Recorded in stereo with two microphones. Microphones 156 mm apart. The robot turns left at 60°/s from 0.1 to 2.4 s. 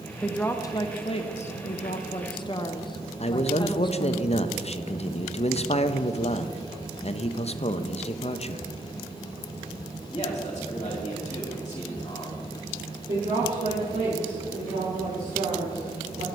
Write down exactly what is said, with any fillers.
They dropped like flakes, they dropped like stars. I like was unfortunate enough, she continued, to inspire him with love, and he postponed his departure. Yes, that's a good idea too, conceded Tom. They dropped like flakes, they dropped like stars.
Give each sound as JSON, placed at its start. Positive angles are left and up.
{"t": 0.2, "sound": "a woman speaking", "azimuth_deg": 175, "distance_m": 0.7}
{"t": 3.2, "sound": "a man speaking", "side_deg": 45, "distance_m": 0.5}
{"t": 10.1, "sound": "a man speaking", "side_deg": 35, "distance_m": 2.0}
{"t": 13.1, "sound": "a woman speaking", "side_deg": -60, "distance_m": 3.0}